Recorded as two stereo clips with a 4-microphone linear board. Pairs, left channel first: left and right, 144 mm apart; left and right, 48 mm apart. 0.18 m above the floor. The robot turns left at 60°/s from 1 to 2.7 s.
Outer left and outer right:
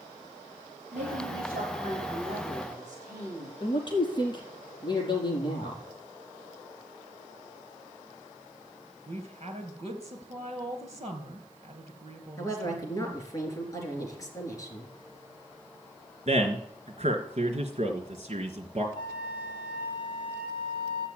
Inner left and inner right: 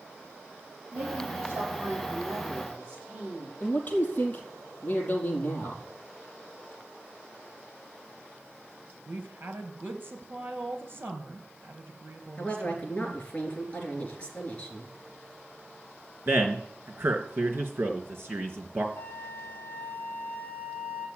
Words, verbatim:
And what do you think we are building now? We've had a good supply all the summer. At a agreeable However, I could not refrain from uttering an exclamation. Then, Kirk cleared his throat with a series of barks.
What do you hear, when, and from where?
0.9 s a woman speaking: 55° right, 7 m; by 3.5 s 160° right, 7 m
3.6 s a man speaking: 35° left (ahead or behind), 4.5 m
9.1 s a woman speaking: 45° right (ahead or behind), 3 m
12.4 s a woman speaking: 25° left (ahead or behind), 3.5 m
16.3 s a man speaking: 50° right (ahead or behind), 3 m
18.9 s a flute: 35° left (ahead or behind), 3 m